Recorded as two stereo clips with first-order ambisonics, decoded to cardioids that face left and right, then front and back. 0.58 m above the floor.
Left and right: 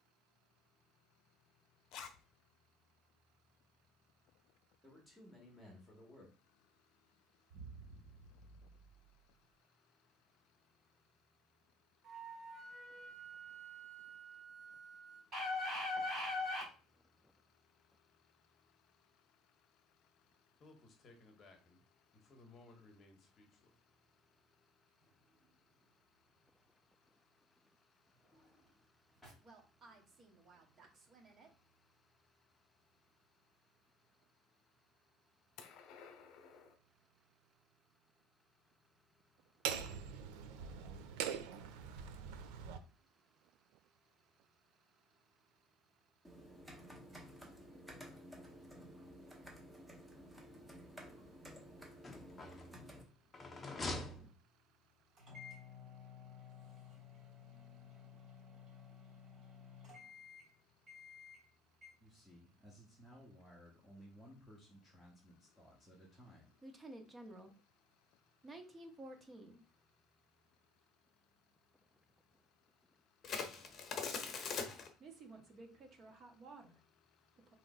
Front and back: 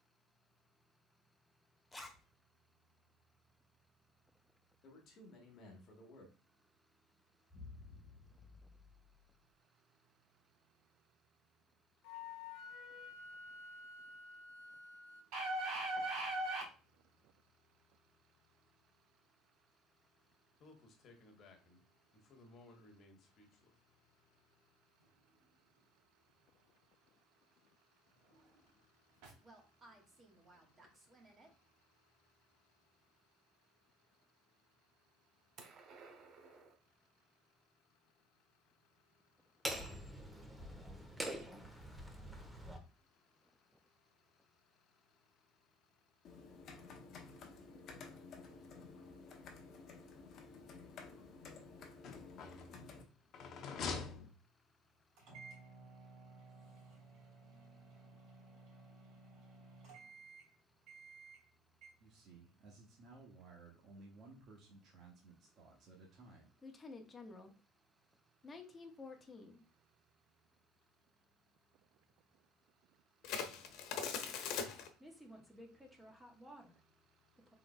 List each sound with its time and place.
1.9 s a zipper: 80° left, 0.7 m
4.8 s a man speaking: straight ahead, 1.3 m
7.5 s an explosion: 80° right, 2 m
12.0 s a flute: 30° right, 0.7 m
15.3 s a scream: 150° right, 3 m
20.6 s a man speaking: 35° left, 0.9 m
25.0 s a drawer: straight behind, 1.7 m
29.4 s a woman speaking: 120° right, 1.0 m
35.6 s a gunshot: 125° left, 0.7 m
39.6 s hammering: 95° right, 0.5 m
46.2 s typing on a keyboard: 10° right, 0.8 m
52.0 s a rattle: 20° left, 0.7 m
55.2 s a microwave: 150° right, 2.5 m
62.0 s a man speaking: straight behind, 0.9 m
66.6 s a woman speaking: 50° right, 0.6 m
73.2 s a crack: 30° left, 0.8 m
75.0 s a woman speaking: 100° right, 0.8 m